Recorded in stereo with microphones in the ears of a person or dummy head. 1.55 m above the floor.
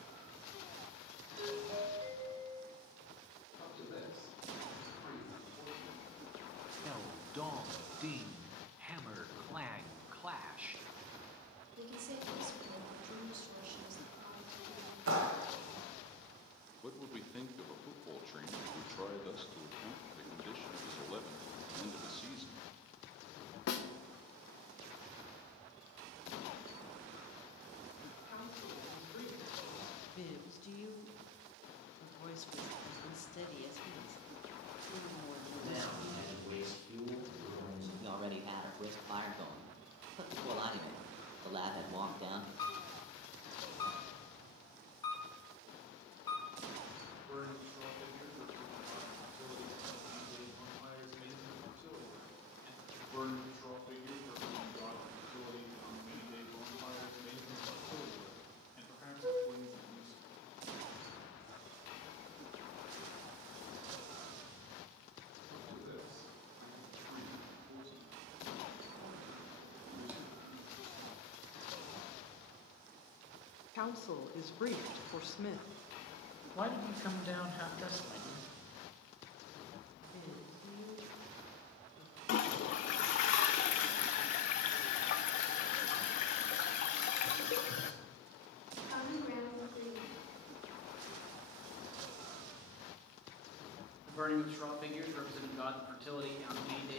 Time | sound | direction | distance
1.4 | a doorbell | 40° right (ahead or behind) | 2 m
3.6 | a man speaking | 25° left (ahead or behind) | 3.5 m
6.8 | a man speaking | centre (ahead or behind) | 0.6 m
11.8 | a woman speaking | 55° right (ahead or behind) | 2.5 m
15.1 | a clap | 85° right | 1.5 m
16.8 | a man speaking | 5° left (ahead or behind) | 0.6 m
23.7 | a snare drum | 75° left (ahead or behind) | 1.0 m
28.3 | a woman speaking | 60° left (ahead or behind) | 5.5 m
30.0 | a woman speaking | 45° left (ahead or behind) | 1.2 m
35.5 | a man speaking | 30° right (ahead or behind) | 3 m
38.0 | a man speaking | 35° right (ahead or behind) | 1.2 m
42.6 | a camera shutter | 20° left (ahead or behind) | 2.5 m
47.2 | a man speaking | 10° right (ahead or behind) | 3.5 m
53.0 | a man speaking | 10° left (ahead or behind) | 1.5 m
59.2 | a flute | 5° right (ahead or behind) | 2 m
65.5 | a man speaking | 55° right (ahead or behind) | 1.9 m
70.1 | a thud | 10° right (ahead or behind) | 1.4 m
73.8 | a woman speaking | 65° left (ahead or behind) | 0.8 m
76.5 | a man speaking | 10° left (ahead or behind) | 1.5 m
80.0 | a woman speaking | 40° left (ahead or behind) | 1.5 m
82.3 | a toilet flushing | 45° left (ahead or behind) | 0.6 m
88.8 | a woman speaking | 60° left (ahead or behind) | 5.5 m
94.1 | a man speaking | 5° left (ahead or behind) | 1.8 m